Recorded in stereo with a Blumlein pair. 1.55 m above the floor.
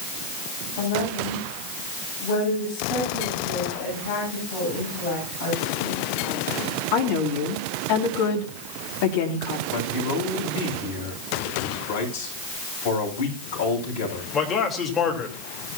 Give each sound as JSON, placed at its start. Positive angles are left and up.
{"t": 0.8, "sound": "a woman speaking", "azimuth_deg": 45, "distance_m": 9.5}
{"t": 6.9, "sound": "a woman speaking", "azimuth_deg": 45, "distance_m": 3.0}
{"t": 9.7, "sound": "a man speaking", "azimuth_deg": 55, "distance_m": 8.0}
{"t": 14.3, "sound": "a man speaking", "azimuth_deg": 15, "distance_m": 3.5}